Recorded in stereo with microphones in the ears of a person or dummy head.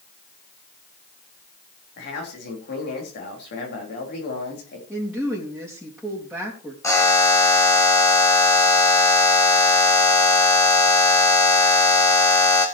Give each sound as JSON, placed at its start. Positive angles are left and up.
{"t": 2.0, "sound": "a man speaking", "side_deg": 45, "distance_m": 4.0}
{"t": 4.9, "sound": "a woman speaking", "side_deg": 5, "distance_m": 2.5}
{"t": 6.8, "sound": "a buzzer", "side_deg": 5, "distance_m": 1.8}